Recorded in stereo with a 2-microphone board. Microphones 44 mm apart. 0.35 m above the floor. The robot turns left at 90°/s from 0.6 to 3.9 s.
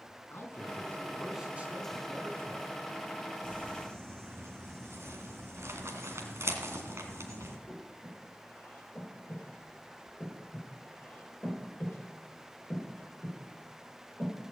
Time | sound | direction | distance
0.3 | a man speaking | 65° left | 4 m
3.4 | crumpling | 30° right (ahead or behind) | 2.5 m
7.7 | breathing | 35° left (ahead or behind) | 6 m